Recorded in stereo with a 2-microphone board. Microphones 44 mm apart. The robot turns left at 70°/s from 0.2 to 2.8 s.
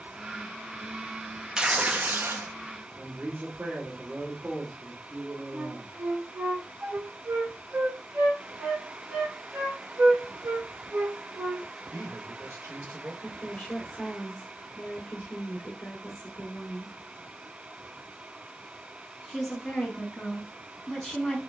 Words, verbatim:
And Breeze of Prayer with the Royal Chorus for the Key Little Lamb. He heard the best choose to vocal. After a short silence, Mary continued, regardless of the warning. She is a very good girl, but she might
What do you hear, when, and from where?
1.6 s tearing paper: 20° right, 0.5 m; by 2.5 s 85° right, 0.5 m
3.0 s a man speaking: 25° right (ahead or behind), 3 m
5.5 s a flute: 55° right (ahead or behind), 1.3 m
11.9 s a man speaking: 80° right, 1.2 m
13.2 s a woman speaking: 40° left (ahead or behind), 2.5 m
19.3 s a woman speaking: 10° left (ahead or behind), 1.6 m